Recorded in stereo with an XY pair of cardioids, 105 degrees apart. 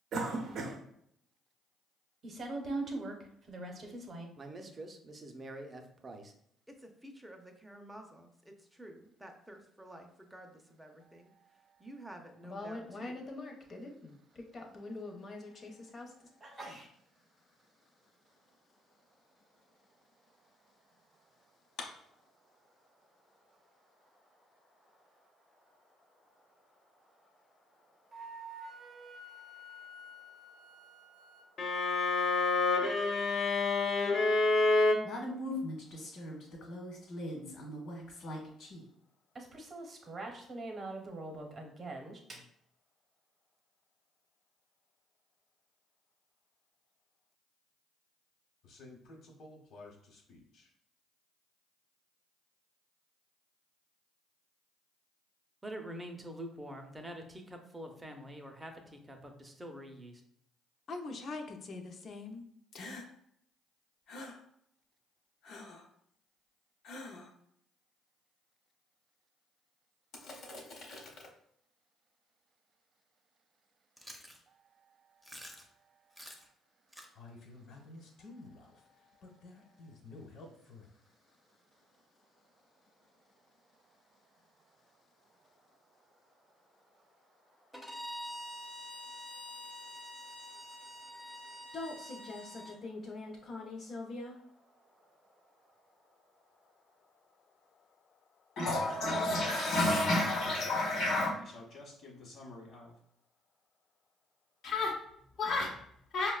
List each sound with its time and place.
0.1 s a cough: 60° right, 0.5 m
2.2 s a woman speaking: 45° right, 0.7 m
4.4 s a man speaking: 35° right, 0.5 m
6.7 s a woman speaking: 10° right, 0.5 m
12.4 s a woman speaking: 40° left, 0.7 m
16.4 s a sneeze: 25° right, 0.8 m
21.8 s a clap: 50° left, 0.9 m
28.1 s a flute: 30° right, 0.6 m
31.6 s a violin: 50° left, 0.7 m
35.0 s a woman speaking: 65° left, 1.2 m
39.4 s a woman speaking: 35° right, 0.8 m
42.3 s a snare drum: 40° right, 0.9 m
48.6 s a man speaking: 60° left, 1.0 m
55.6 s a man speaking: 15° right, 0.5 m
60.9 s a woman speaking: 50° left, 0.5 m
62.7 s a gasp: 60° left, 0.6 m
70.1 s crushing: 60° left, 0.9 m
74.0 s chewing: straight ahead, 0.6 m
77.2 s a man speaking: 65° left, 1.1 m
87.7 s a violin: 5° left, 0.7 m
91.7 s a woman speaking: 45° left, 0.6 m
98.6 s a toilet flushing: 65° left, 1.2 m
101.4 s a man speaking: 55° left, 1.0 m
104.6 s a scream: 55° left, 1.0 m